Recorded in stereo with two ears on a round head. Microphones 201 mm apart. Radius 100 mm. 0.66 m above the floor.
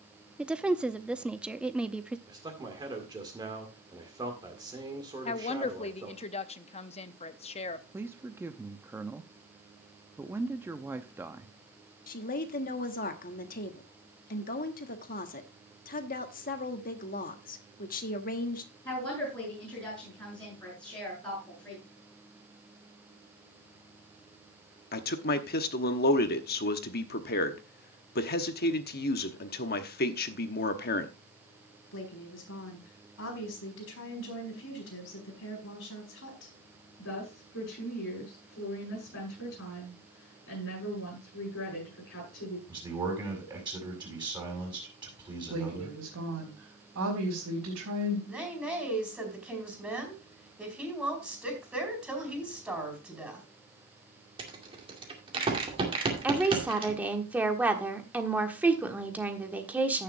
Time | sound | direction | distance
0.4 | a woman speaking | 5° right (ahead or behind) | 0.5 m
2.3 | a man speaking | 20° right (ahead or behind) | 1.9 m
5.2 | a woman speaking | 30° left (ahead or behind) | 0.7 m
7.9 | a man speaking | 10° right (ahead or behind) | 0.7 m
12.1 | a woman speaking | 40° left (ahead or behind) | 1.3 m
18.9 | a woman speaking | 20° left (ahead or behind) | 6.5 m
24.9 | a man speaking | 45° left (ahead or behind) | 1.1 m
31.9 | a woman speaking | 60° left (ahead or behind) | 4.5 m
37.0 | a woman speaking | 55° left (ahead or behind) | 8 m
42.7 | a man speaking | 20° right (ahead or behind) | 6 m
45.5 | a woman speaking | 75° right (ahead or behind) | 4 m
48.3 | a woman speaking | 5° right (ahead or behind) | 4.5 m
54.4 | a rattle | 25° right (ahead or behind) | 2.5 m
56.2 | a woman speaking | 10° right (ahead or behind) | 1.5 m